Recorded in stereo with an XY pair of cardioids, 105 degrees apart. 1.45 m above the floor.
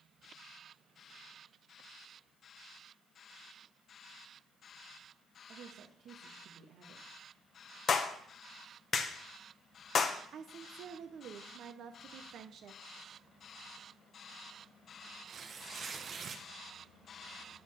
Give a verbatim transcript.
Other citations can be added. I sincerely believe my love to be friendship.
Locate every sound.
5.5 s a woman speaking: 70° right, 1.2 m
7.9 s a clap: 50° left, 0.9 m
10.3 s a woman speaking: 65° right, 0.7 m
15.3 s tearing paper: 45° right, 1.0 m